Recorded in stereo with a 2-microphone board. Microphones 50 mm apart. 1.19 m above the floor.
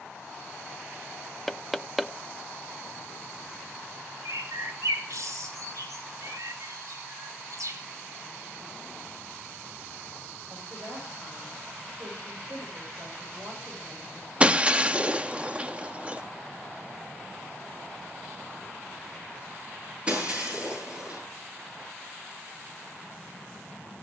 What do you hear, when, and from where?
1.5 s knocking: centre (ahead or behind), 0.6 m
4.2 s a bird: 80° right, 2 m
10.5 s a woman speaking: 50° right (ahead or behind), 7 m
14.4 s breaking glass: 20° right (ahead or behind), 0.8 m
20.1 s breaking glass: 20° right (ahead or behind), 10 m